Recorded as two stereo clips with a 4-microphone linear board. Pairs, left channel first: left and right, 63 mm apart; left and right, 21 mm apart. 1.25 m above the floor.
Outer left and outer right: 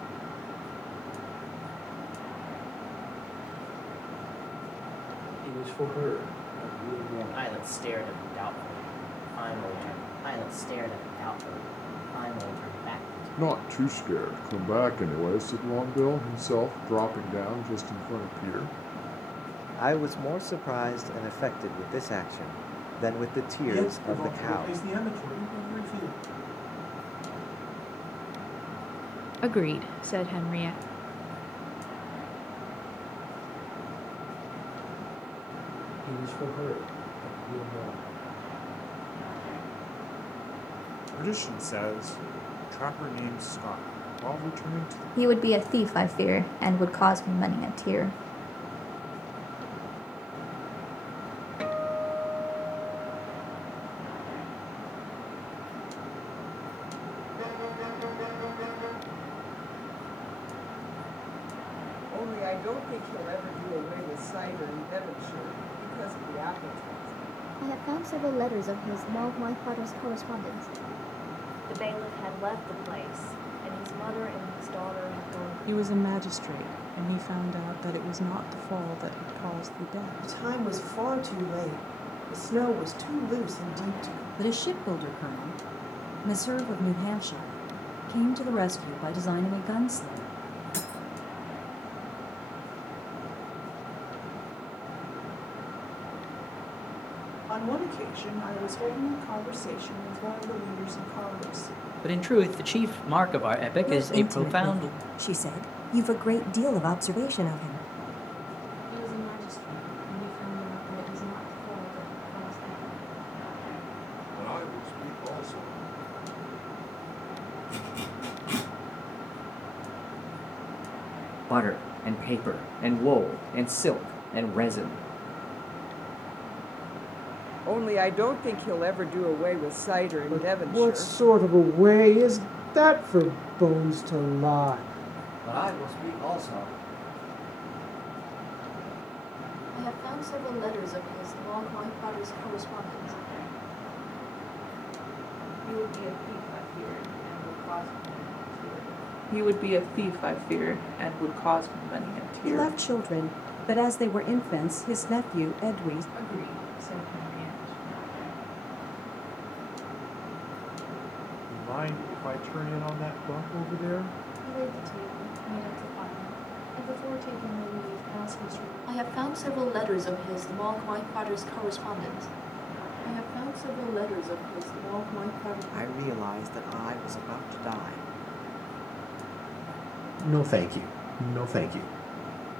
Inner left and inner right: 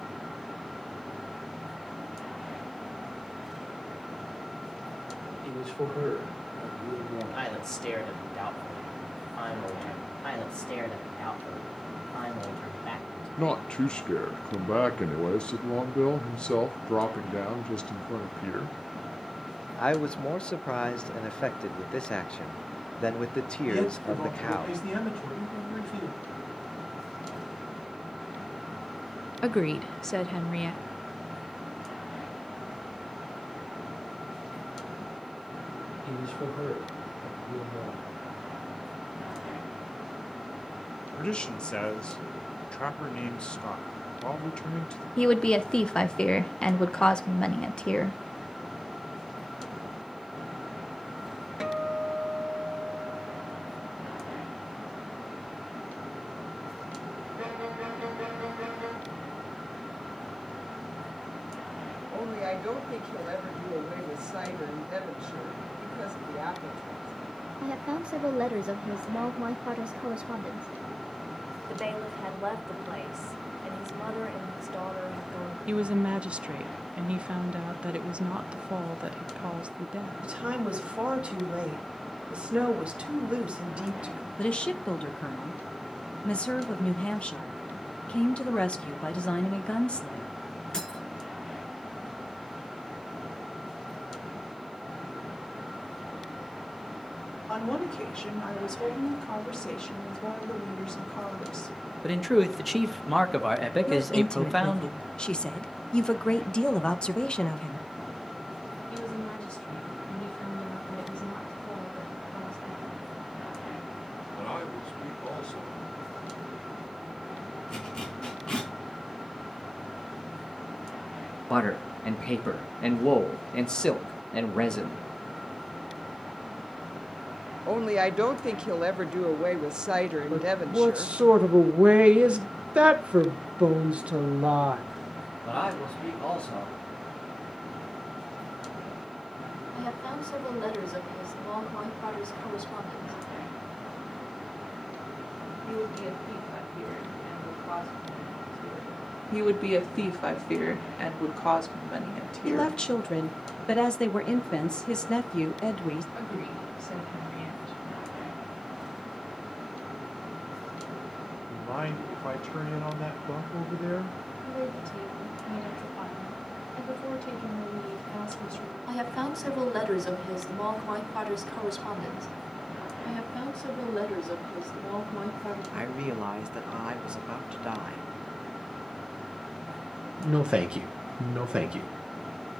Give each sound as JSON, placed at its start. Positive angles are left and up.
{"t": 5.4, "sound": "a man speaking", "side_deg": 30, "distance_m": 4.0}
{"t": 7.3, "sound": "a man speaking", "side_deg": 30, "distance_m": 3.0}
{"t": 10.2, "sound": "a man speaking", "side_deg": 50, "distance_m": 7.5}
{"t": 13.4, "sound": "a man speaking", "side_deg": 55, "distance_m": 0.7}
{"t": 19.8, "sound": "a man speaking", "side_deg": 50, "distance_m": 0.5}
{"t": 23.7, "sound": "a man speaking", "side_deg": 45, "distance_m": 7.0}
{"t": 29.4, "sound": "a woman speaking", "side_deg": 20, "distance_m": 0.5}
{"t": 36.0, "sound": "a man speaking", "side_deg": 60, "distance_m": 4.0}
{"t": 41.2, "sound": "a man speaking", "side_deg": 55, "distance_m": 1.0}
{"t": 45.2, "sound": "a woman speaking", "side_deg": 50, "distance_m": 1.0}
{"t": 51.6, "sound": "a guitar", "side_deg": -15, "distance_m": 0.6}
{"t": 57.4, "sound": "a violin", "side_deg": -80, "distance_m": 2.5}
{"t": 62.1, "sound": "a woman speaking", "side_deg": -40, "distance_m": 2.0}
{"t": 67.6, "sound": "a woman speaking", "side_deg": -60, "distance_m": 0.5}
{"t": 71.7, "sound": "a woman speaking", "side_deg": -10, "distance_m": 1.9}
{"t": 75.7, "sound": "a woman speaking", "side_deg": -65, "distance_m": 0.5}
{"t": 80.2, "sound": "a woman speaking", "side_deg": -70, "distance_m": 2.0}
{"t": 84.4, "sound": "a woman speaking", "side_deg": 70, "distance_m": 1.5}
{"t": 90.7, "sound": "breaking glass", "side_deg": 35, "distance_m": 5.0}
{"t": 97.5, "sound": "a woman speaking", "side_deg": 40, "distance_m": 3.5}
{"t": 102.0, "sound": "a man speaking", "side_deg": 0, "distance_m": 1.0}
{"t": 103.9, "sound": "a woman speaking", "side_deg": 45, "distance_m": 0.8}
{"t": 108.9, "sound": "a woman speaking", "side_deg": 60, "distance_m": 6.0}
{"t": 114.3, "sound": "a man speaking", "side_deg": 65, "distance_m": 4.5}
{"t": 117.7, "sound": "a zipper", "side_deg": 40, "distance_m": 5.0}
{"t": 121.5, "sound": "a man speaking", "side_deg": 40, "distance_m": 1.0}
{"t": 127.7, "sound": "a woman speaking", "side_deg": -35, "distance_m": 0.6}
{"t": 130.3, "sound": "a woman speaking", "side_deg": -65, "distance_m": 1.2}
{"t": 135.4, "sound": "a man speaking", "side_deg": 60, "distance_m": 4.0}
{"t": 139.7, "sound": "a woman speaking", "side_deg": 65, "distance_m": 6.5}
{"t": 145.6, "sound": "a woman speaking", "side_deg": 40, "distance_m": 5.0}
{"t": 149.3, "sound": "a woman speaking", "side_deg": 30, "distance_m": 2.0}
{"t": 152.4, "sound": "a woman speaking", "side_deg": 45, "distance_m": 1.2}
{"t": 156.2, "sound": "a woman speaking", "side_deg": 40, "distance_m": 7.5}
{"t": 161.5, "sound": "a man speaking", "side_deg": 35, "distance_m": 0.8}
{"t": 164.4, "sound": "a woman speaking", "side_deg": 65, "distance_m": 7.5}
{"t": 168.9, "sound": "a woman speaking", "side_deg": 0, "distance_m": 3.0}
{"t": 173.0, "sound": "a woman speaking", "side_deg": 35, "distance_m": 8.5}
{"t": 175.7, "sound": "a man speaking", "side_deg": -55, "distance_m": 1.0}
{"t": 180.2, "sound": "a man speaking", "side_deg": -50, "distance_m": 1.0}